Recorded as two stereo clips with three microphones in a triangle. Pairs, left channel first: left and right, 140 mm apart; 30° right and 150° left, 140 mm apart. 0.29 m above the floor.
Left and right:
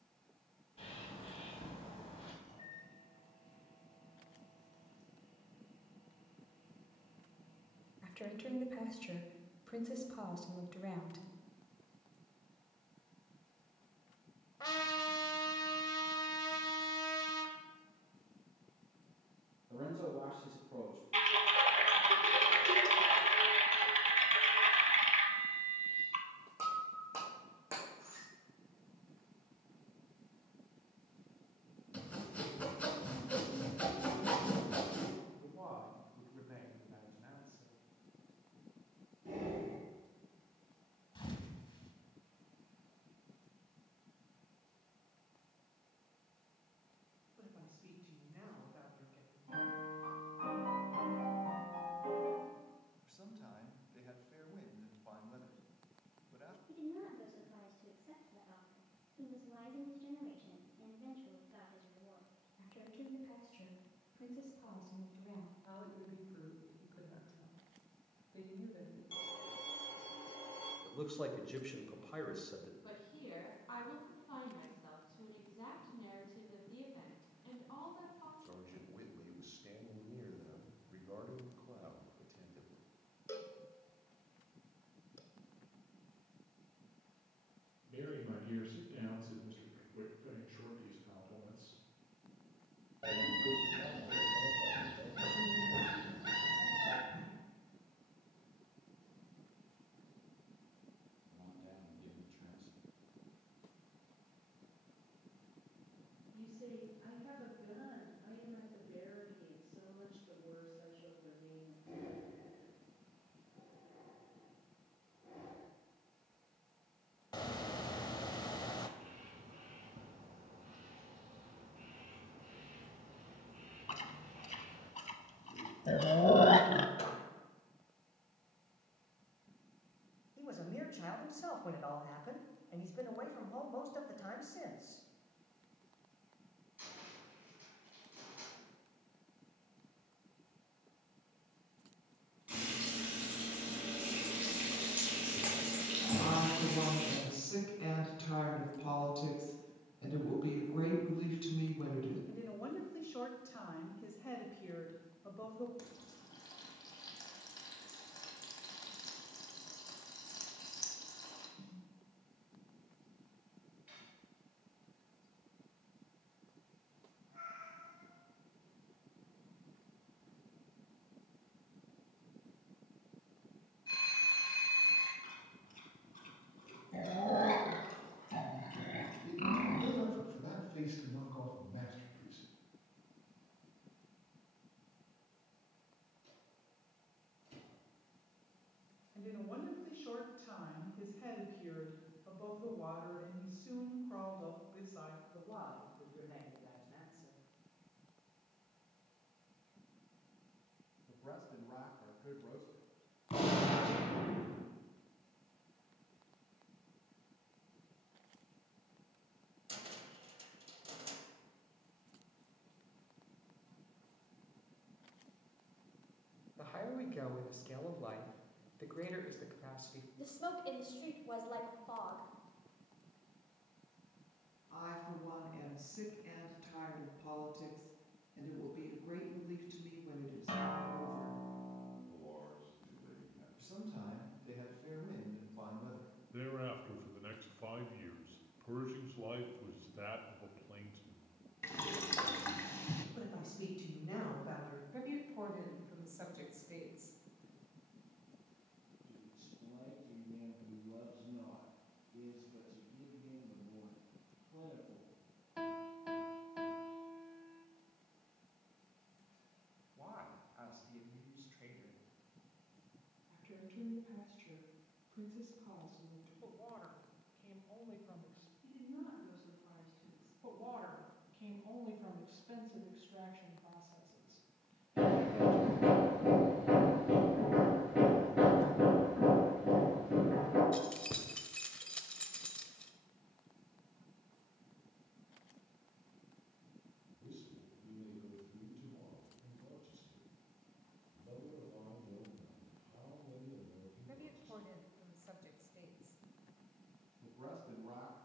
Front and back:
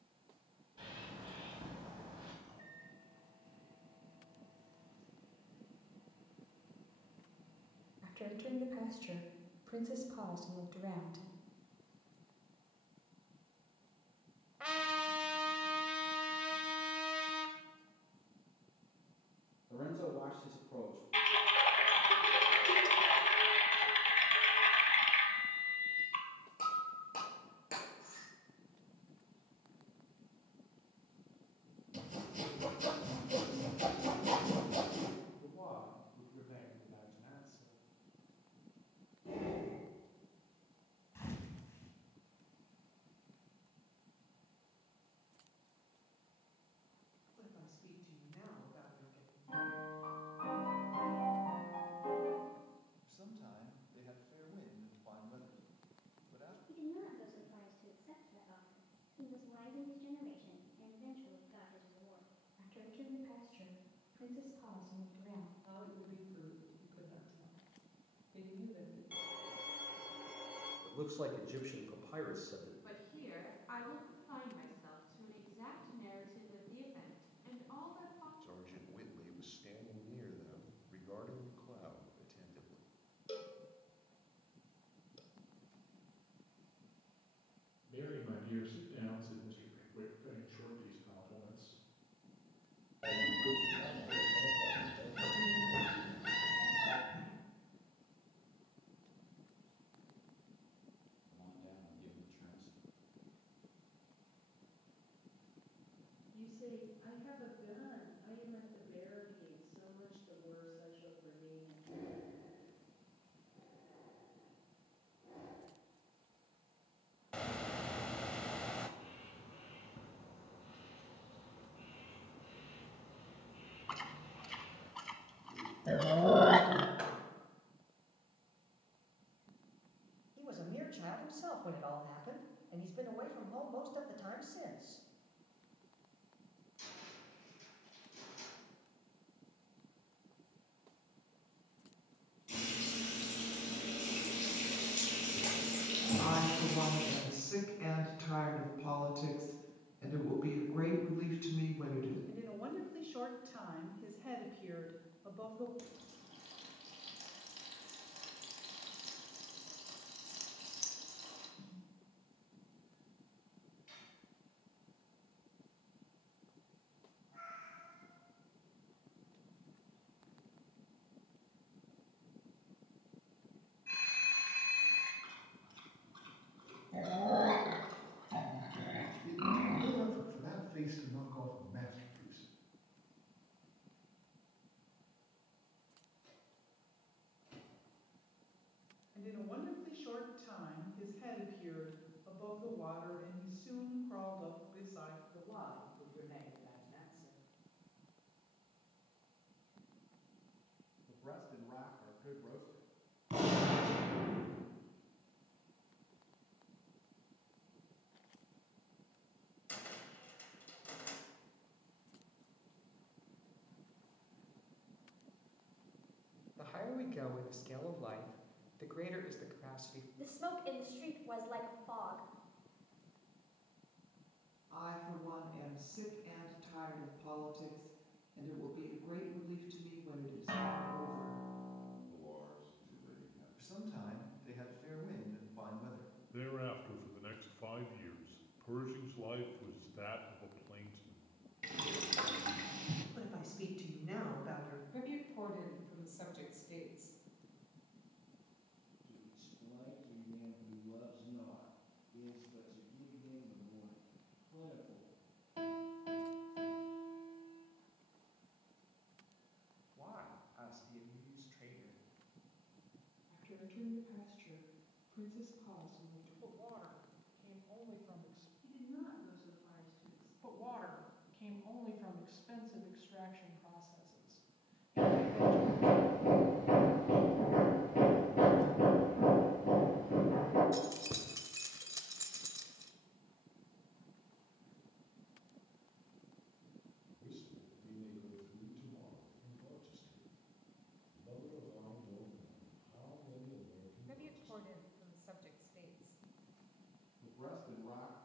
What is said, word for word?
After entering the pasture, Princess paused and looked around. Lorenzo watched his approach. The why would remain without an answer. What if I speak to you now without your getting For some time, they had fair wind and fine weather. But after he did not go so far as to accept that offer. He was wise in his generation, and eventually got his reward. After entering the pasture, Princess paused and looked around. How it really proved, he could not tell. But he knew that it It looks like Egyptian papyrus said that. But here, I will confine myself to an exact narrative of the event, and all that followed. Sergeant Whitley was standing near them, regarding the cloud attentively. Mary, my dear, sit down, said Mister Pickwick, cutting short these compliments. Come on down and give me transit. You say, I have a gun. I am at the barricade. So much the worse. I shall remain. He was a mere child himself when it all happened, and he's been away from home most of the time since. I, for one, am sick and tired of politics, and it will be a great relief to me when it is. And in a wonderfully short time, his head appeared above the. It would be a real effort for that face to knock off a masterpiece. And in a wonderfully short time, his head appeared above the water, and he soon crawled up beside the why would remain without an answer. The breast and rack are good roasted. The higher we go in the scale of life, the greater is the capacity. The smoke in the street was like a fog. I, for one, am sick and tired of politics, and it will be a great relief to me when it is all over. The large situation. For some time, they had fair wind and fine weather. Thereafter, for the next five years, Pershing's life was that of a plainsman. But if I speak to you now without your tribute poured in from the subject states. To explain to him who loves not is but to give him the more plentiful. Why? asked the amused trader. After entering the pasture, Princess paused and looked. But water came only from ex- He did not go so far as to ex- But water came only from expensive extraction processes. Whispered we may go through tomorrow in Rochester. Mother if I don't know how many American tribute poured in from the subject states. The breast and rack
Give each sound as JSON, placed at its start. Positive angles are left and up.
{"t": 0.8, "sound": "a bird", "azimuth_deg": 110, "distance_m": 2.0}
{"t": 2.4, "sound": "a microwave", "azimuth_deg": 100, "distance_m": 2.0}
{"t": 8.0, "sound": "a woman speaking", "azimuth_deg": 170, "distance_m": 1.0}
{"t": 14.6, "sound": "a trumpet", "azimuth_deg": 75, "distance_m": 0.8}
{"t": 19.7, "sound": "a man speaking", "azimuth_deg": -60, "distance_m": 1.4}
{"t": 21.1, "sound": "typing on a keyboard", "azimuth_deg": -55, "distance_m": 0.8}
{"t": 26.6, "sound": "breaking glass", "azimuth_deg": -20, "distance_m": 3.5}
{"t": 31.9, "sound": "sawing", "azimuth_deg": 170, "distance_m": 1.5}
{"t": 35.3, "sound": "a man speaking", "azimuth_deg": -20, "distance_m": 1.5}
{"t": 39.2, "sound": "breathing", "azimuth_deg": -70, "distance_m": 3.5}
{"t": 41.1, "sound": "a thud", "azimuth_deg": 40, "distance_m": 0.9}
{"t": 47.4, "sound": "a woman speaking", "azimuth_deg": -30, "distance_m": 1.5}
{"t": 49.5, "sound": "a piano", "azimuth_deg": -70, "distance_m": 3.0}
{"t": 53.0, "sound": "a man speaking", "azimuth_deg": -175, "distance_m": 1.2}
{"t": 56.7, "sound": "a woman speaking", "azimuth_deg": -25, "distance_m": 4.0}
{"t": 62.6, "sound": "a woman speaking", "azimuth_deg": 70, "distance_m": 1.6}
{"t": 65.6, "sound": "a woman speaking", "azimuth_deg": 140, "distance_m": 2.0}
{"t": 69.1, "sound": "a violin", "azimuth_deg": 80, "distance_m": 1.9}
{"t": 70.8, "sound": "a man speaking", "azimuth_deg": 170, "distance_m": 1.0}
{"t": 72.8, "sound": "a woman speaking", "azimuth_deg": 35, "distance_m": 2.5}
{"t": 78.4, "sound": "a man speaking", "azimuth_deg": -110, "distance_m": 1.1}
{"t": 83.3, "sound": "a cowbell", "azimuth_deg": 20, "distance_m": 0.9}
{"t": 87.9, "sound": "a man speaking", "azimuth_deg": -80, "distance_m": 3.0}
{"t": 93.0, "sound": "a scream", "azimuth_deg": -115, "distance_m": 1.2}
{"t": 97.1, "sound": "a whoosh", "azimuth_deg": -35, "distance_m": 1.6}
{"t": 101.3, "sound": "a man speaking", "azimuth_deg": -60, "distance_m": 1.8}
{"t": 106.3, "sound": "a woman speaking", "azimuth_deg": -65, "distance_m": 3.5}
{"t": 111.8, "sound": "breathing", "azimuth_deg": 10, "distance_m": 3.5}
{"t": 117.3, "sound": "a bird", "azimuth_deg": 50, "distance_m": 0.6}
{"t": 119.0, "sound": "a bird", "azimuth_deg": -70, "distance_m": 1.4}
{"t": 123.9, "sound": "chewing", "azimuth_deg": 55, "distance_m": 0.5}
{"t": 127.0, "sound": "a door slam", "azimuth_deg": 70, "distance_m": 1.0}
{"t": 130.4, "sound": "a man speaking", "azimuth_deg": 145, "distance_m": 1.1}
{"t": 136.8, "sound": "a cupboard door", "azimuth_deg": -15, "distance_m": 3.0}
{"t": 142.5, "sound": "frying", "azimuth_deg": -10, "distance_m": 2.5}
{"t": 146.2, "sound": "a woman speaking", "azimuth_deg": 40, "distance_m": 3.0}
{"t": 152.3, "sound": "a woman speaking", "azimuth_deg": 100, "distance_m": 0.9}
{"t": 155.8, "sound": "frying", "azimuth_deg": 140, "distance_m": 1.3}
{"t": 161.6, "sound": "a snare drum", "azimuth_deg": 10, "distance_m": 2.5}
{"t": 163.9, "sound": "cutlery clinking", "azimuth_deg": -10, "distance_m": 4.0}
{"t": 167.3, "sound": "a cat meowing", "azimuth_deg": -70, "distance_m": 3.5}
{"t": 173.9, "sound": "a phone ringing", "azimuth_deg": 40, "distance_m": 1.4}
{"t": 175.2, "sound": "chewing", "azimuth_deg": 100, "distance_m": 1.3}
{"t": 179.2, "sound": "a man speaking", "azimuth_deg": 80, "distance_m": 2.5}
{"t": 186.2, "sound": "a microwave", "azimuth_deg": -130, "distance_m": 2.5}
{"t": 189.2, "sound": "a woman speaking", "azimuth_deg": 35, "distance_m": 1.5}
{"t": 195.2, "sound": "a man speaking", "azimuth_deg": 20, "distance_m": 3.0}
{"t": 201.1, "sound": "a man speaking", "azimuth_deg": 35, "distance_m": 1.7}
{"t": 203.3, "sound": "a gunshot", "azimuth_deg": 125, "distance_m": 2.0}
{"t": 209.7, "sound": "a cupboard door", "azimuth_deg": -100, "distance_m": 0.8}
{"t": 216.6, "sound": "a man speaking", "azimuth_deg": 35, "distance_m": 1.0}
{"t": 220.2, "sound": "a woman speaking", "azimuth_deg": 85, "distance_m": 1.0}
{"t": 224.7, "sound": "a woman speaking", "azimuth_deg": 120, "distance_m": 2.5}
{"t": 230.5, "sound": "a guitar", "azimuth_deg": 95, "distance_m": 1.9}
{"t": 232.1, "sound": "a man speaking", "azimuth_deg": 20, "distance_m": 1.6}
{"t": 233.6, "sound": "a man speaking", "azimuth_deg": -115, "distance_m": 2.5}
{"t": 236.3, "sound": "a man speaking", "azimuth_deg": -60, "distance_m": 0.9}
{"t": 241.6, "sound": "boiling", "azimuth_deg": 160, "distance_m": 0.6}
{"t": 243.2, "sound": "a woman speaking", "azimuth_deg": 65, "distance_m": 1.3}
{"t": 244.9, "sound": "a woman speaking", "azimuth_deg": -30, "distance_m": 1.9}
{"t": 249.1, "sound": "a man speaking", "azimuth_deg": -65, "distance_m": 2.5}
{"t": 255.6, "sound": "a piano", "azimuth_deg": -175, "distance_m": 0.8}
{"t": 260.0, "sound": "a woman speaking", "azimuth_deg": -150, "distance_m": 1.4}
{"t": 263.3, "sound": "a woman speaking", "azimuth_deg": -60, "distance_m": 2.5}
{"t": 266.4, "sound": "a woman speaking", "azimuth_deg": 155, "distance_m": 0.9}
{"t": 268.6, "sound": "a woman speaking", "azimuth_deg": 40, "distance_m": 2.5}
{"t": 270.4, "sound": "a woman speaking", "azimuth_deg": -115, "distance_m": 2.0}
{"t": 275.0, "sound": "hammering", "azimuth_deg": -10, "distance_m": 3.0}
{"t": 280.7, "sound": "keys jangling", "azimuth_deg": 160, "distance_m": 0.6}
{"t": 287.1, "sound": "a man speaking", "azimuth_deg": -125, "distance_m": 3.5}
{"t": 294.1, "sound": "a woman speaking", "azimuth_deg": -145, "distance_m": 1.0}
{"t": 297.2, "sound": "a man speaking", "azimuth_deg": -60, "distance_m": 2.5}